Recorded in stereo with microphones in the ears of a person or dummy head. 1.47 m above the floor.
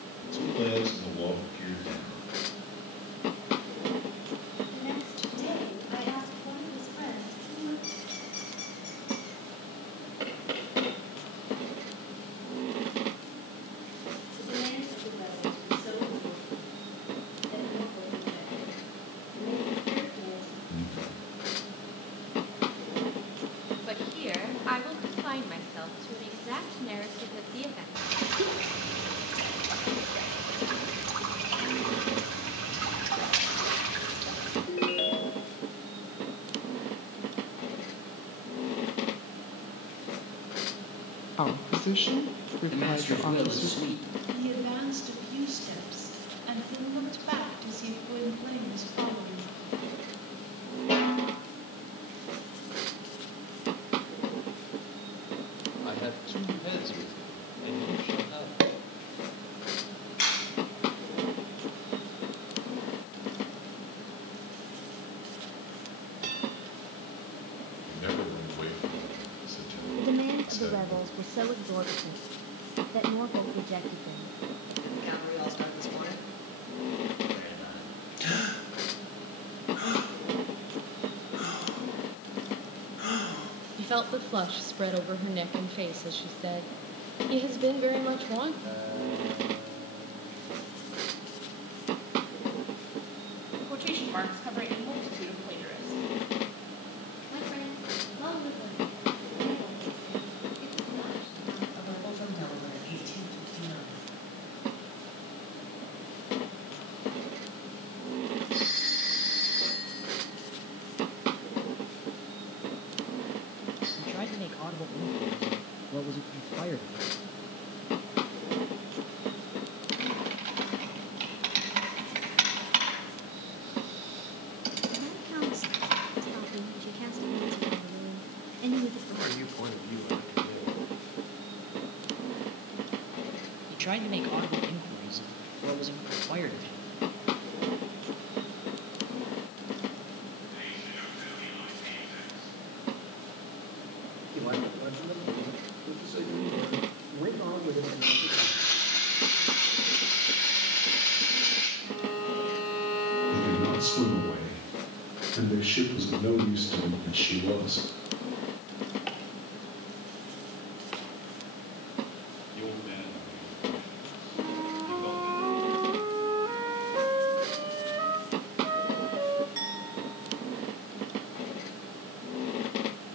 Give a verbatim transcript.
Two legs and the walk geared down. Next day, I asked one of his friends to look. The demands of the weather were so important that he put him better. Made his birthday. But here, I will confine myself to an exact narrative of the event. Our position? The master's will is sweet. He advanced a few steps and then looked back to see if Gwynplaine was following. I have two heads with me, and you shall have them. You never run away from them, said Gentleman. The demands of the rebels were so exorbitant that Norfolk rejected them. Did the cavalry all start this morning? Very bad. He felt the flush spread over her neck and face as she said, "He has been very much wrong." Quotation marks cover a multitude of plagiarists. My friends, long live William. Lampold, they say. It's astonishing how... Arrival from Delaware, eighteen fifty-nine. He tried to make audible inquiries of what was required of him. That counts. Stopping, she cast a glance around the room, ending with... From our new point of view, I look good. He tried to make audible inquiries of what was required of him. He wiped the blood from the board, put the slate in order, and went on with his canonical task. They could not swim away, and their ship was of no use to them as she was. The old man remained motionless. He felt nothing.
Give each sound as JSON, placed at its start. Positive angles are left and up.
{"t": 0.2, "sound": "a man speaking", "side_deg": 35, "distance_m": 6.5}
{"t": 4.7, "sound": "a woman speaking", "side_deg": 40, "distance_m": 8.0}
{"t": 7.8, "sound": "a squeak", "side_deg": 35, "distance_m": 9.5}
{"t": 10.2, "sound": "knocking", "side_deg": -20, "distance_m": 3.5}
{"t": 14.4, "sound": "a woman speaking", "side_deg": 50, "distance_m": 4.0}
{"t": 20.7, "sound": "breathing", "side_deg": 60, "distance_m": 3.0}
{"t": 23.9, "sound": "a woman speaking", "side_deg": -5, "distance_m": 2.0}
{"t": 27.9, "sound": "a bird", "side_deg": -85, "distance_m": 3.5}
{"t": 34.7, "sound": "a ringtone", "side_deg": 35, "distance_m": 1.1}
{"t": 41.4, "sound": "a woman speaking", "side_deg": 30, "distance_m": 0.9}
{"t": 42.7, "sound": "a man speaking", "side_deg": 40, "distance_m": 3.0}
{"t": 44.3, "sound": "a woman speaking", "side_deg": -80, "distance_m": 3.0}
{"t": 50.9, "sound": "a snare drum", "side_deg": 35, "distance_m": 9.5}
{"t": 55.8, "sound": "a man speaking", "side_deg": 25, "distance_m": 2.0}
{"t": 58.6, "sound": "a pop", "side_deg": -65, "distance_m": 0.5}
{"t": 60.2, "sound": "a camera shutter", "side_deg": 65, "distance_m": 7.0}
{"t": 66.2, "sound": "a bell", "side_deg": -45, "distance_m": 2.5}
{"t": 67.9, "sound": "a man speaking", "side_deg": 70, "distance_m": 4.0}
{"t": 70.0, "sound": "a woman speaking", "side_deg": -80, "distance_m": 0.5}
{"t": 74.8, "sound": "a man speaking", "side_deg": 60, "distance_m": 3.0}
{"t": 78.2, "sound": "a gasp", "side_deg": 60, "distance_m": 2.0}
{"t": 83.8, "sound": "a woman speaking", "side_deg": -30, "distance_m": 1.1}
{"t": 88.6, "sound": "a guitar", "side_deg": -25, "distance_m": 3.5}
{"t": 93.7, "sound": "a woman speaking", "side_deg": -10, "distance_m": 3.0}
{"t": 97.3, "sound": "a woman speaking", "side_deg": 45, "distance_m": 3.0}
{"t": 101.8, "sound": "a woman speaking", "side_deg": 35, "distance_m": 9.0}
{"t": 108.5, "sound": "a phone ringing", "side_deg": 45, "distance_m": 7.0}
{"t": 114.0, "sound": "a man speaking", "side_deg": 5, "distance_m": 0.6}
{"t": 119.9, "sound": "typing on a keyboard", "side_deg": -40, "distance_m": 2.0}
{"t": 125.0, "sound": "a woman speaking", "side_deg": -55, "distance_m": 0.8}
{"t": 129.1, "sound": "a man speaking", "side_deg": 60, "distance_m": 1.4}
{"t": 133.7, "sound": "a man speaking", "side_deg": -50, "distance_m": 1.3}
{"t": 140.5, "sound": "whispering", "side_deg": 75, "distance_m": 8.0}
{"t": 144.3, "sound": "a man speaking", "side_deg": -70, "distance_m": 4.0}
{"t": 148.0, "sound": "a blender", "side_deg": 15, "distance_m": 4.5}
{"t": 151.8, "sound": "a violin", "side_deg": 80, "distance_m": 6.0}
{"t": 153.3, "sound": "a man speaking", "side_deg": 30, "distance_m": 5.0}
{"t": 159.1, "sound": "chopping", "side_deg": 0, "distance_m": 1.8}
{"t": 162.5, "sound": "a man speaking", "side_deg": 40, "distance_m": 2.5}
{"t": 164.3, "sound": "a flute", "side_deg": -20, "distance_m": 0.9}
{"t": 169.6, "sound": "a clink", "side_deg": -15, "distance_m": 3.0}